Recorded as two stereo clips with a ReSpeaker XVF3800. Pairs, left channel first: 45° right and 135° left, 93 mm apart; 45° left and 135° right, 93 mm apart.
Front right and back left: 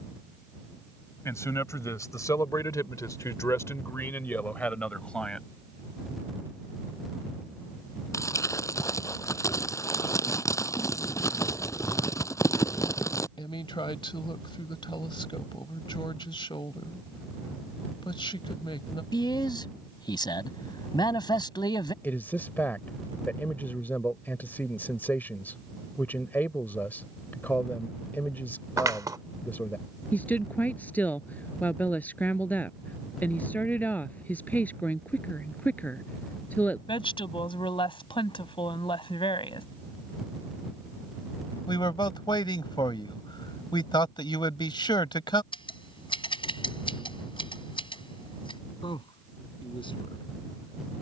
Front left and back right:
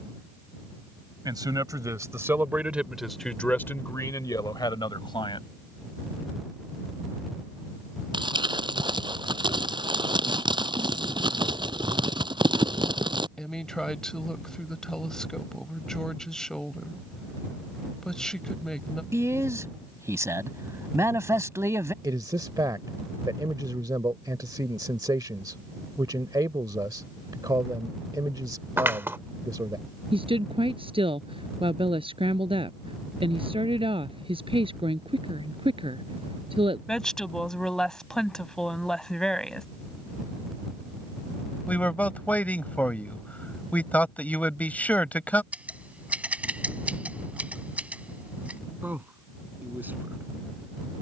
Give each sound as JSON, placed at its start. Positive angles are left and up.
{"t": 1.2, "sound": "a man speaking", "azimuth_deg": -100}
{"t": 8.1, "sound": "crumpling", "azimuth_deg": -100}
{"t": 13.4, "sound": "a woman speaking", "azimuth_deg": -40}
{"t": 19.1, "sound": "a man speaking", "azimuth_deg": -80}
{"t": 22.0, "sound": "a man speaking", "azimuth_deg": -110}
{"t": 28.8, "sound": "scissors", "azimuth_deg": 165}
{"t": 30.1, "sound": "a woman speaking", "azimuth_deg": -120}
{"t": 36.9, "sound": "a woman speaking", "azimuth_deg": -40}
{"t": 41.7, "sound": "a man speaking", "azimuth_deg": -25}
{"t": 45.5, "sound": "scissors", "azimuth_deg": -60}
{"t": 48.8, "sound": "a man speaking", "azimuth_deg": -65}